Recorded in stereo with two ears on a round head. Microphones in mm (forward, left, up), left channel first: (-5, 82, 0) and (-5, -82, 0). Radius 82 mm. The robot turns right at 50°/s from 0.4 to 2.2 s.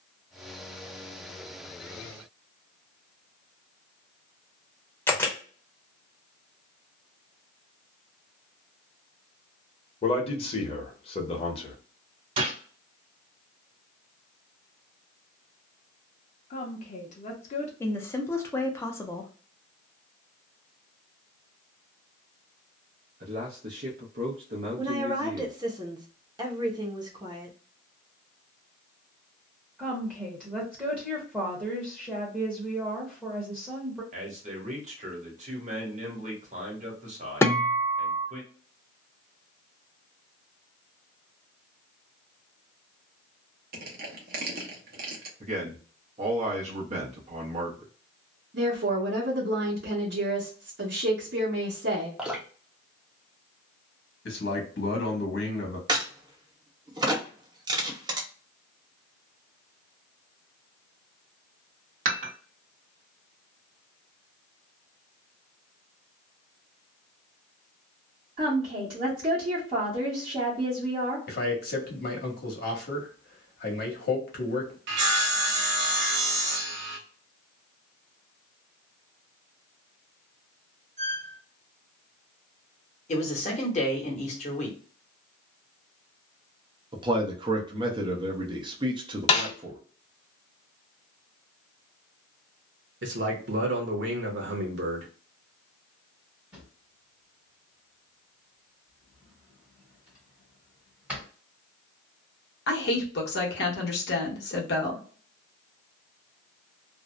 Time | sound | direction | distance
5.1 | a camera shutter | 10° left (ahead or behind) | 0.9 m
10.0 | a man speaking | 30° left (ahead or behind) | 0.8 m
12.4 | a gunshot | 35° right (ahead or behind) | 1.5 m
16.5 | a woman speaking | 40° left (ahead or behind) | 0.7 m
17.8 | a woman speaking | 15° left (ahead or behind) | 0.5 m
23.2 | a man speaking | 50° right (ahead or behind) | 0.7 m
24.8 | a woman speaking | 20° right (ahead or behind) | 0.6 m
29.8 | a woman speaking | 5° right (ahead or behind) | 0.9 m
34.1 | a man speaking | 40° right (ahead or behind) | 1.3 m
37.4 | a guitar | 15° left (ahead or behind) | 0.6 m
43.7 | crushing | 55° right (ahead or behind) | 0.7 m
45.4 | a man speaking | 35° right (ahead or behind) | 0.7 m
48.5 | a woman speaking | 60° right (ahead or behind) | 1.0 m
52.2 | dripping | 5° right (ahead or behind) | 0.5 m
54.2 | a man speaking | 65° left (ahead or behind) | 1.3 m
55.9 | a crack | 20° right (ahead or behind) | 0.7 m
62.0 | dishes clattering | 45° right (ahead or behind) | 1.1 m
68.4 | a woman speaking | 30° right (ahead or behind) | 1.1 m
71.3 | a man speaking | 55° left (ahead or behind) | 1.1 m
74.9 | sawing | 65° right (ahead or behind) | 0.8 m
81.0 | a squeak | 35° right (ahead or behind) | 1.3 m
83.1 | a man speaking | 40° left (ahead or behind) | 1.1 m
86.9 | a man speaking | 25° right (ahead or behind) | 0.7 m
89.3 | a snare drum | 35° left (ahead or behind) | 1.2 m
93.0 | a man speaking | 65° right (ahead or behind) | 0.7 m
96.5 | a drawer | 5° right (ahead or behind) | 1.1 m
102.7 | a woman speaking | 65° left (ahead or behind) | 1.0 m